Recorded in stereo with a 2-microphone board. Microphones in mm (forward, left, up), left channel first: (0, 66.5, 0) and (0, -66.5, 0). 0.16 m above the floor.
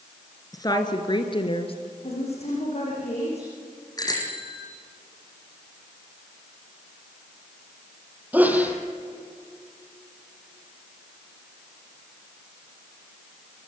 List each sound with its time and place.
0.5 s a woman speaking: 30° left (ahead or behind), 2.5 m; by 1.8 s 45° left (ahead or behind), 3 m
2.0 s a woman speaking: 50° left (ahead or behind), 8 m
4.0 s a bicycle bell: 30° left (ahead or behind), 6 m
8.3 s a sneeze: 10° right (ahead or behind), 4.5 m